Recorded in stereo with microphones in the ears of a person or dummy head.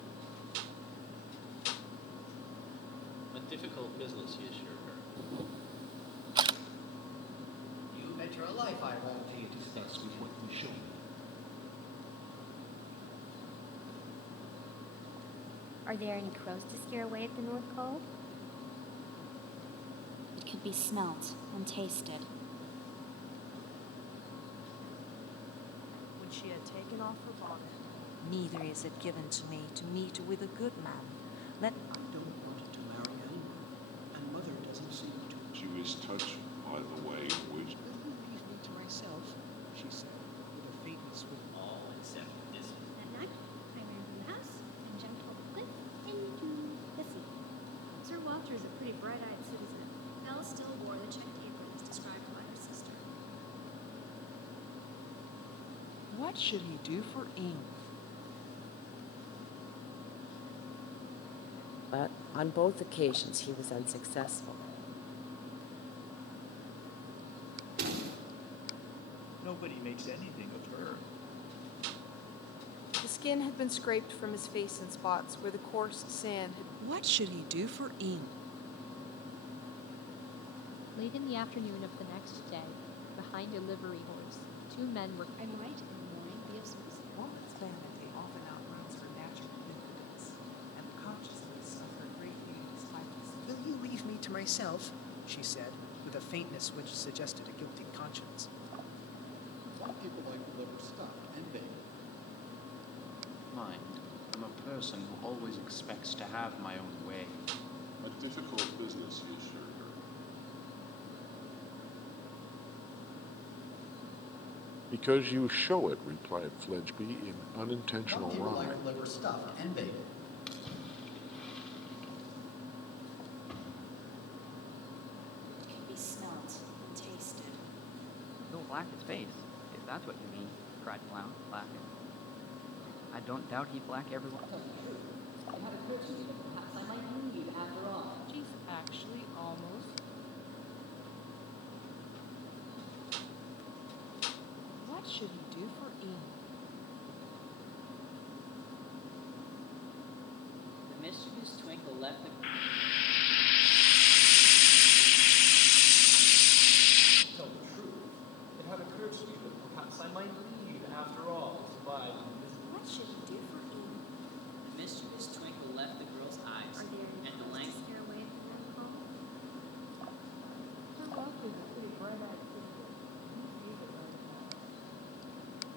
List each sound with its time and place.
3.3 s a man speaking: 5° left (ahead or behind), 6.5 m
5.2 s a camera shutter: 30° right (ahead or behind), 0.6 m
7.9 s a man speaking: 65° left (ahead or behind), 9 m
9.3 s a man speaking: 35° right (ahead or behind), 3 m
15.9 s a woman speaking: 15° right (ahead or behind), 1.5 m
20.4 s a woman speaking: 40° right (ahead or behind), 1.6 m
26.2 s a woman speaking: 75° left (ahead or behind), 1.9 m
28.2 s a woman speaking: 60° left (ahead or behind), 1.0 m
31.9 s a man speaking: 80° right, 3.5 m
35.5 s a man speaking: 40° right (ahead or behind), 3 m
37.8 s a man speaking: 40° right (ahead or behind), 1.2 m
41.5 s a man speaking: 80° left, 9.5 m
43.0 s a woman speaking: 60° right (ahead or behind), 1.5 m
48.0 s a woman speaking: 85° right, 1.3 m
50.2 s a woman speaking: 80° right, 4 m
56.1 s a woman speaking: 30° left (ahead or behind), 0.9 m
61.9 s a woman speaking: 40° left (ahead or behind), 0.5 m
67.8 s a door slam: 65° right (ahead or behind), 4.5 m
69.4 s a man speaking: 45° left (ahead or behind), 2.5 m
73.0 s a woman speaking: 30° left (ahead or behind), 0.6 m
76.8 s a woman speaking: 70° right (ahead or behind), 0.6 m
81.0 s a woman speaking: 65° left (ahead or behind), 0.6 m
85.4 s a woman speaking: 45° right (ahead or behind), 2.5 m
87.1 s a woman speaking: 60° left (ahead or behind), 2.5 m
93.5 s a man speaking: 65° left (ahead or behind), 2.0 m
99.8 s a man speaking: 50° right (ahead or behind), 3.5 m
103.5 s a woman speaking: 5° left (ahead or behind), 3.5 m
108.0 s a man speaking: 25° right (ahead or behind), 4 m
114.9 s a man speaking: 10° right (ahead or behind), 0.5 m
118.1 s a man speaking: 60° left (ahead or behind), 10 m
120.5 s a splash: 5° left (ahead or behind), 5 m
125.6 s a woman speaking: 45° right (ahead or behind), 6.5 m
128.5 s a man speaking: 10° left (ahead or behind), 1.3 m
134.5 s a man speaking: 35° right (ahead or behind), 3.5 m
138.3 s a woman speaking: 35° left (ahead or behind), 1.1 m
144.8 s a woman speaking: 30° left (ahead or behind), 1.0 m
150.9 s a man speaking: 10° right (ahead or behind), 3 m
152.4 s frying: 45° left (ahead or behind), 0.6 m
157.3 s a man speaking: 15° right (ahead or behind), 7.5 m
162.6 s a woman speaking: 65° left (ahead or behind), 5.5 m
164.6 s a man speaking: 80° right, 4 m
166.8 s a woman speaking: 75° right (ahead or behind), 3.5 m
170.9 s a woman speaking: 30° right (ahead or behind), 2.5 m